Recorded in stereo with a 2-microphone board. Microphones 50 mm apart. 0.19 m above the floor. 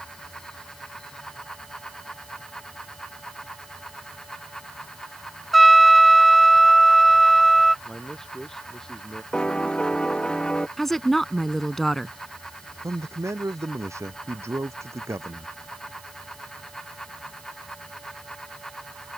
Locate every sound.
5.5 s a trumpet: centre (ahead or behind)
7.8 s a man speaking: 10° left (ahead or behind)
9.3 s a piano: 15° left (ahead or behind)
10.8 s a woman speaking: 5° left (ahead or behind)
12.8 s a man speaking: 70° right (ahead or behind)